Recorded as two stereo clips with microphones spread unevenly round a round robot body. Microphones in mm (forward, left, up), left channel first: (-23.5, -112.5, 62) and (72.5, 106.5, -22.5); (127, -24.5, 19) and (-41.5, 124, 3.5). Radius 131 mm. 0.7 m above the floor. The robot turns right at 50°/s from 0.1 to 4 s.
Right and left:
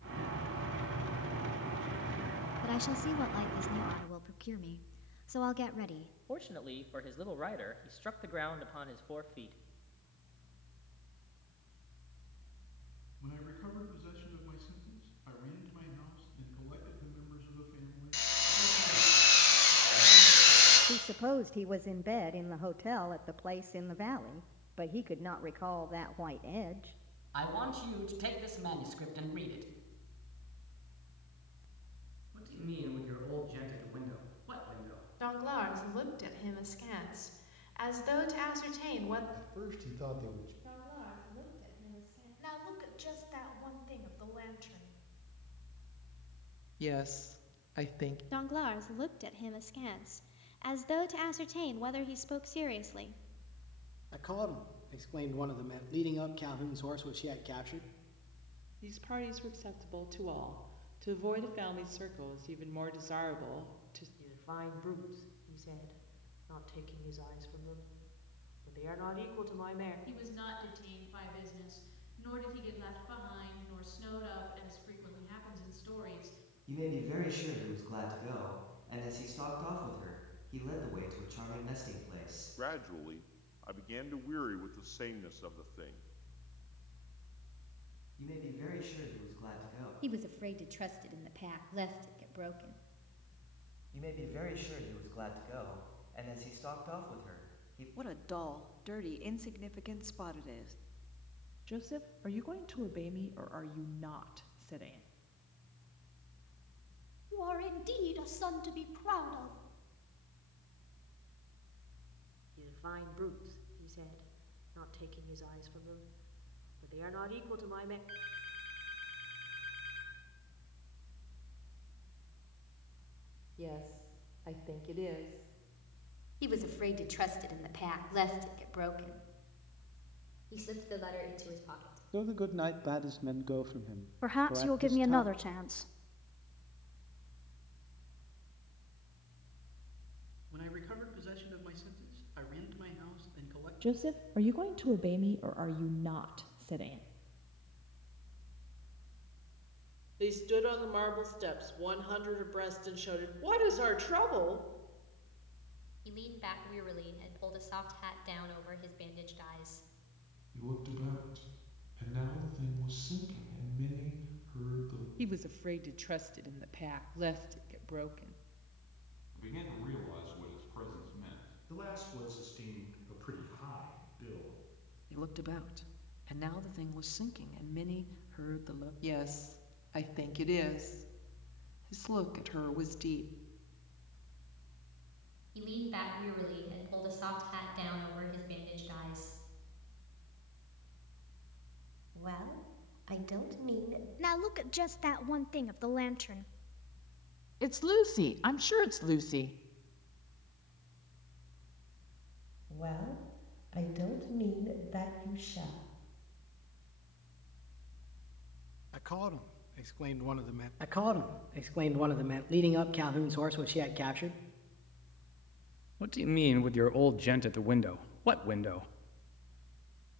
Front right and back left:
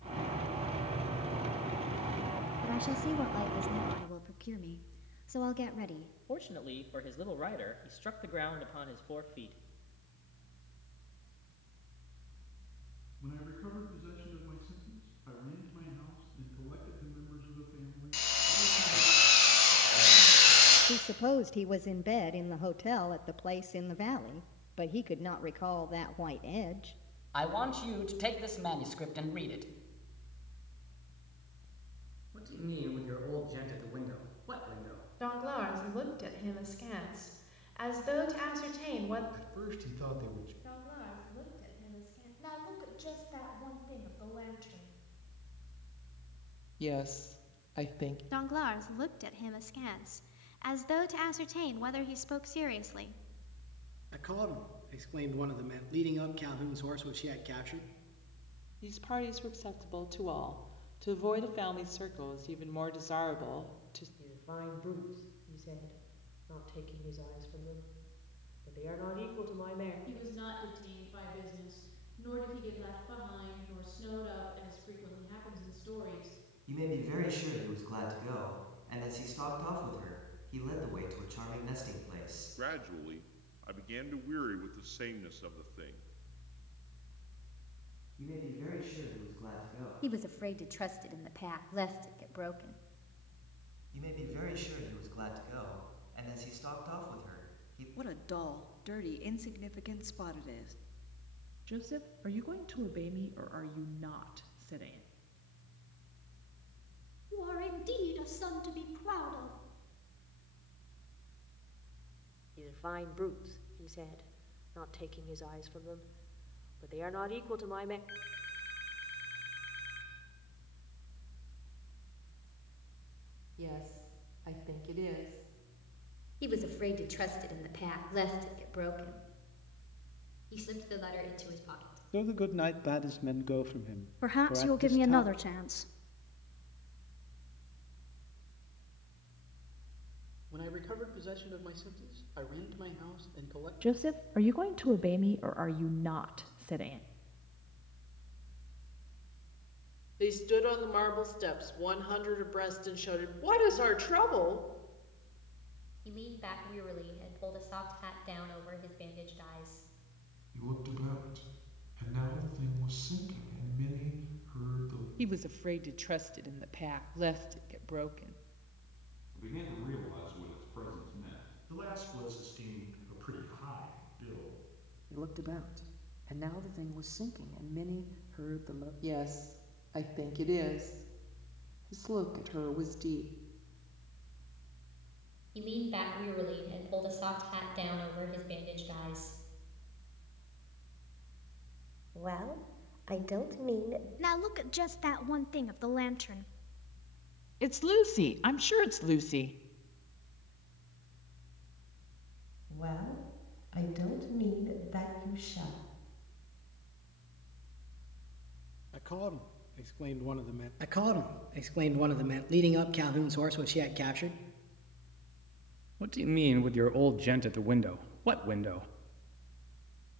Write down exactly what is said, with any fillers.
But I shall see what light this nectar will procure me, so I'll get ready. Fortunately for his little rider, he struck the ground upon his four feet. When I recovered possession of my senses, I ran to my house and collected the members of the family. He supposed he was in bed in the hotel at the place in the valley, but he could not recall that white edge. I want you to take this manuscript and read it. What do you mean with your old gent at the window? What window? Danglars looked at him askance, as though to ascertain what... At first he thought they were... Danglars looked at him askance. Now look at just that one thing of the lantern. Yes, I think... Danglars looked at him askance, as though to ascertain whether he spoke seriously. I caught him, exclaimed one of the men, leading up Calhoun's horse which he had captured. These parties were acceptable to all. To avoid a family circle is even more desirable to... He's a fine brute, he said, not taking his eyes from them. But they are not equal to my mare. He was not detained by business, nor did he get left behind, nor snowed up, as frequently happens in stories. You may be very sure he was glad to go, and as he stalked off with her, he led the way to a charming nesting place. Gradually, I began to weary with the sameness of the thing. You may be very sure he was glad to go. He was afraid to trust it in the pack, lest it get broken. You may be very sure he was glad to go, and as he stalked off with her, he... What a dull, dirty, insignificant spot it is. Joseph, are you going to obey me, or are you not sitting? You are indeed a son to be proud of. He's a fine brute, he said, not taking his eyes from them. But they are not equal to my mare. Yes, I think it is. He was afraid to trust it in the pack, lest it get broken. He slipped the letter into his pocket. So the good knight bade his men go from him. Perhaps you'll give me another chance. When I recovered possession of my senses, I ran to my house and collected... Joseph, are you going to obey me, or are you not sitting? They stood on the marble steps, one hundred abreast, and shouted, "What is our trouble?" He leaned back wearily and pulled a soft hat down over his bandaged eyes. He looked about, and now the thing was sinking, and many heard the... He was afraid to trust it in the pack, lest it get broken. I began to realize what its presence meant. The last was esteemed a pretty high bill. He looked about, and now the thing was sinking, and Minnie heard the low... Yes, I think it is. His look at her was deep. He leaned back wearily and pulled a soft hat down over his bandaged eyes. Well, I don't mean... Now look at just that one thing of the lantern. It's Lucy. I'm sure it's Lucy. Well, I don't mean that you shall. I caught him, exclaimed one of the men. I caught him, exclaimed one of the men, leading up Calhoun's horse which he had captured. What do you mean with your old gent at the window? What window?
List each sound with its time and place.
2.6 s a woman speaking: 150° right, 1.1 m; by 6.1 s 85° right, 1.1 m
6.3 s a man speaking: straight ahead, 1.2 m
13.2 s a man speaking: 125° right, 6 m
18.1 s a drill: 75° right, 6.5 m
20.9 s a woman speaking: 10° left, 0.6 m
27.3 s a man speaking: 45° left, 4 m
32.3 s a man speaking: 65° left, 8 m
35.2 s a woman speaking: 130° right, 4 m
39.3 s a man speaking: 135° left, 3.5 m
40.6 s a woman speaking: 5° left, 4 m
42.4 s a woman speaking: 115° right, 4.5 m
46.8 s a woman speaking: 90° right, 1.0 m
48.3 s a woman speaking: 40° right, 1.1 m
54.1 s a man speaking: 165° left, 1.7 m
58.8 s a woman speaking: 25° left, 2.0 m
64.2 s a woman speaking: 105° right, 3 m
70.1 s a woman speaking: 115° right, 8 m
76.7 s a man speaking: 140° left, 6.5 m
82.6 s a man speaking: 155° left, 1.1 m
88.2 s a man speaking: 130° right, 5.5 m
90.0 s a woman speaking: 40° left, 1.4 m
93.9 s a man speaking: 160° left, 5 m
98.0 s a woman speaking: 10° right, 1.5 m
101.7 s a woman speaking: 140° left, 1.1 m
107.3 s a man speaking: 95° right, 2.5 m
112.6 s a woman speaking: 55° left, 1.8 m
118.1 s a phone ringing: straight ahead, 3 m
123.6 s a woman speaking: 145° left, 1.8 m
126.4 s a woman speaking: 95° right, 2.5 m
130.5 s a woman speaking: 30° right, 3 m
132.1 s a man speaking: 10° left, 1.1 m
134.2 s a woman speaking: 10° right, 0.9 m
140.5 s a man speaking: 70° left, 3 m
143.8 s a woman speaking: 60° left, 0.7 m
150.2 s a woman speaking: 10° left, 2.5 m
156.1 s a woman speaking: 125° right, 3 m
160.5 s a man speaking: 135° left, 7 m
165.2 s a woman speaking: 95° left, 0.9 m
169.3 s a man speaking: 125° right, 6 m
171.7 s a man speaking: 170° left, 8 m
175.1 s a man speaking: 145° right, 1.3 m
179.0 s a woman speaking: 150° right, 1.2 m
185.6 s a woman speaking: 75° left, 4 m
192.2 s a woman speaking: 60° left, 2.5 m
194.2 s a woman speaking: 50° right, 0.6 m
197.6 s a woman speaking: 15° right, 0.6 m
202.7 s a woman speaking: 50° right, 3 m
208.9 s a man speaking: 105° right, 0.8 m
210.8 s a man speaking: 125° left, 1.3 m
216.0 s a man speaking: straight behind, 0.6 m